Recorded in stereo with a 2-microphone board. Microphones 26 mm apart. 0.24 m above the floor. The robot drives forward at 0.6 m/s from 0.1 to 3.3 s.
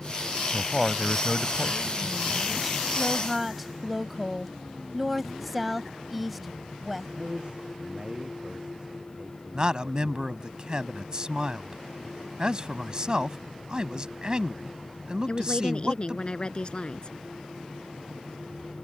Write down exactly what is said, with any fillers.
So far, there is no departure. Low hot, low cold. North, south, east, west. Not a member of the cabinet smiled. As for myself, I was angry and looked to see what the... It was late in the evening when I read these lines.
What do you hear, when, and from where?
0.5 s a man speaking: 5° left (ahead or behind)
3.0 s a woman speaking: 5° right (ahead or behind)
7.2 s a man speaking: 35° right (ahead or behind)
9.5 s a man speaking: 30° right (ahead or behind)
15.3 s a woman speaking: 40° left (ahead or behind)